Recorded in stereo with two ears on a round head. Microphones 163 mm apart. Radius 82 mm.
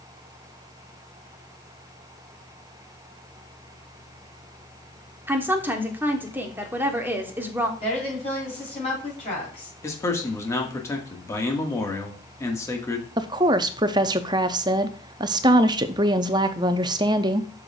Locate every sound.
5.3 s a woman speaking: 10° right (ahead or behind), 1.2 m
7.8 s a woman speaking: 40° left (ahead or behind), 5 m
9.8 s a man speaking: 15° left (ahead or behind), 1.5 m
13.2 s a woman speaking: 25° right (ahead or behind), 0.6 m